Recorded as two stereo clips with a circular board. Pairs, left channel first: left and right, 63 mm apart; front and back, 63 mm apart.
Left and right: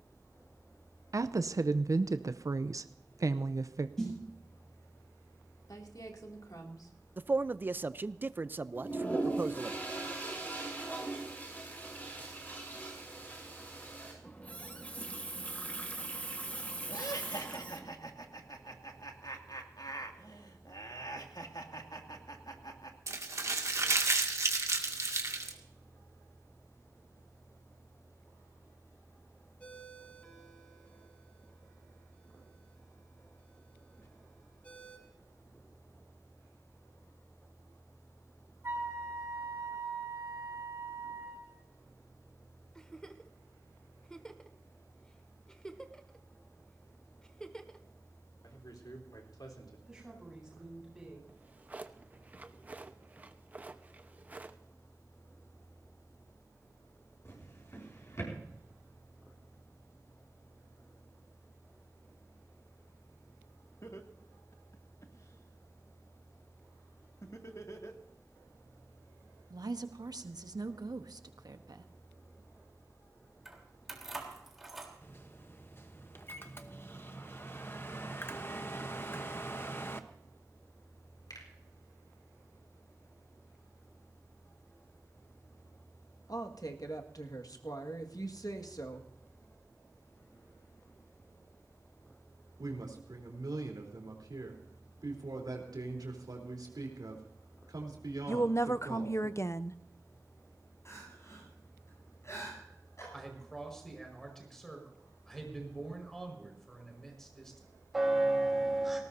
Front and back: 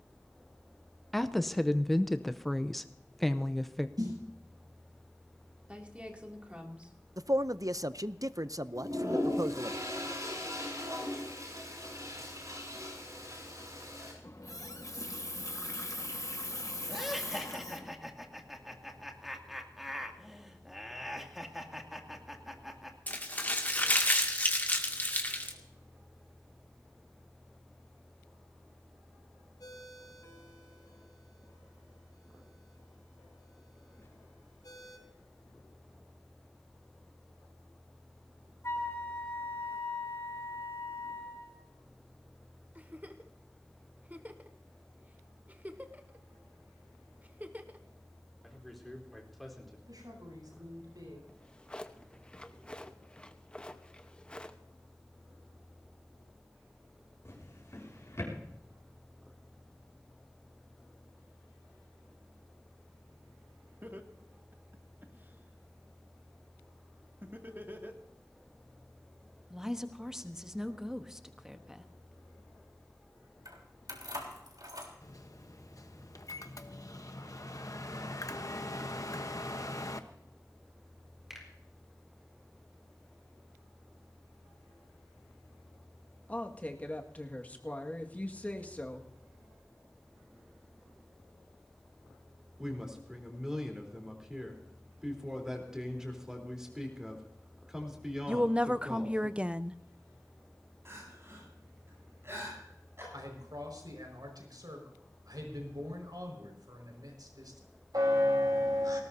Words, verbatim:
Athos had invented the phrase family affair. Place the eggs on the crumbs. The form of the assumption differed somewhat from the proposal of... Quite pleasant. The shrubberies grew big. Liza Parsons is no ghost, declared Beth. I'll take it up to her, Squire, if you say so. We must bring a million of them up here before that danger flood we speak of comes beyond. You will never come here again. I had crossed the Antarctic Circle. I had been borne onward for an immense distance.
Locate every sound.
1.1 s a woman speaking: 85° right, 0.6 m
4.0 s a snare drum: 170° left, 7.5 m
5.7 s a woman speaking: 110° left, 2.5 m
7.2 s a man speaking: 150° right, 0.5 m
8.8 s a toilet flushing: 150° left, 6 m
14.2 s a running tap: 25° left, 1.4 m
16.9 s laughter: 95° left, 2.5 m
23.1 s crumpling: 60° right, 2 m
29.6 s a ringtone: 20° left, 4 m
34.0 s a squeak: 45° left, 2.5 m
38.6 s a flute: 45° right, 5 m
42.8 s a giggle: 160° left, 1.3 m
48.4 s a man speaking: 90° left, 4 m
49.9 s a woman speaking: 175° right, 10 m
51.3 s a drawer: 60° right, 0.9 m
57.2 s a drawer: 45° left, 5.5 m
63.8 s laughter: 125° left, 2.5 m
69.5 s a woman speaking: 95° right, 1.1 m
73.5 s keys jangling: straight behind, 3.5 m
75.0 s a microwave: 35° left, 1.0 m
81.3 s a finger snap: 95° left, 4 m
86.3 s a woman speaking: 70° left, 1.8 m
92.6 s a woman speaking: 95° right, 3.5 m
98.3 s a woman speaking: 115° left, 0.6 m
100.8 s crying: 130° left, 8.5 m
103.1 s a man speaking: 170° left, 5 m
107.9 s a bell: 175° right, 3 m